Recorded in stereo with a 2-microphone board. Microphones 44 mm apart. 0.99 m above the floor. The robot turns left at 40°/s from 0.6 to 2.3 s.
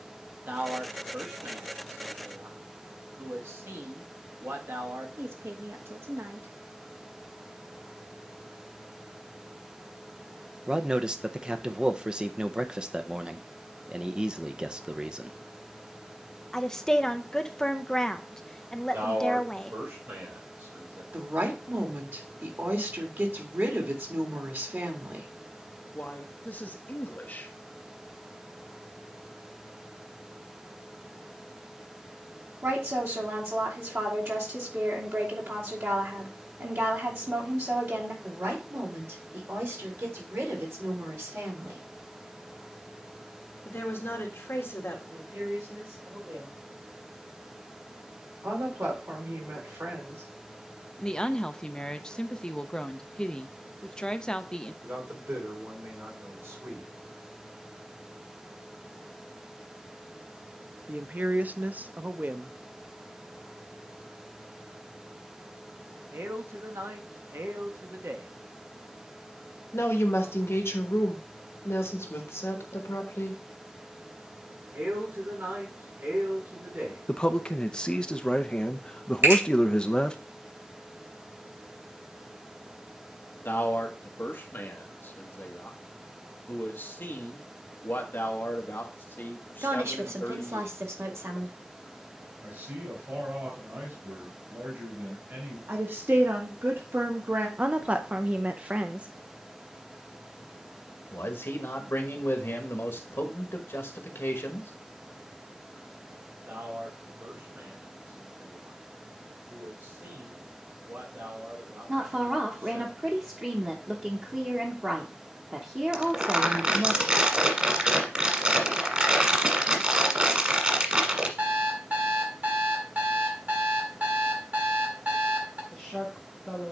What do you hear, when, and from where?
0.5 s a man speaking: 35° right (ahead or behind), 1.2 m; by 5.1 s 70° right (ahead or behind), 1.2 m
5.2 s a woman speaking: 65° right (ahead or behind), 1.2 m
10.7 s a man speaking: 20° right (ahead or behind), 0.6 m
16.5 s a woman speaking: 15° left (ahead or behind), 0.6 m
18.9 s a man speaking: 70° right (ahead or behind), 4.5 m
21.1 s a woman speaking: 55° right (ahead or behind), 1.7 m
25.9 s a man speaking: 40° left (ahead or behind), 1.3 m
32.6 s a woman speaking: 70° right (ahead or behind), 3 m
38.2 s a woman speaking: 80° right, 3 m
43.6 s a woman speaking: 65° left (ahead or behind), 1.8 m
45.1 s a woman speaking: 80° right, 4 m
48.4 s a woman speaking: 80° right, 3.5 m
51.0 s a woman speaking: 20° left (ahead or behind), 0.6 m
54.8 s a man speaking: 70° right (ahead or behind), 3 m
60.9 s a woman speaking: 40° right (ahead or behind), 0.6 m
66.1 s a man speaking: 70° right (ahead or behind), 1.0 m
69.7 s a woman speaking: 70° left (ahead or behind), 1.2 m
74.7 s a man speaking: 50° right (ahead or behind), 4 m
77.1 s a man speaking: 20° left (ahead or behind), 0.7 m
79.2 s a finger snap: 70° right (ahead or behind), 5 m
83.5 s a man speaking: 50° left (ahead or behind), 1.3 m
89.6 s a woman speaking: 75° right (ahead or behind), 1.4 m
92.4 s a man speaking: 60° right (ahead or behind), 3.5 m
95.7 s a woman speaking: 55° right (ahead or behind), 1.1 m
97.6 s a woman speaking: 30° right (ahead or behind), 0.6 m
101.1 s a man speaking: 65° left (ahead or behind), 1.1 m
106.5 s a man speaking: 60° right (ahead or behind), 3 m
111.9 s a woman speaking: 35° right (ahead or behind), 1.0 m
115.9 s crumpling: 25° right (ahead or behind), 1.4 m
121.4 s an alarm clock: 40° right (ahead or behind), 1.7 m
125.7 s a woman speaking: 5° left (ahead or behind), 1.2 m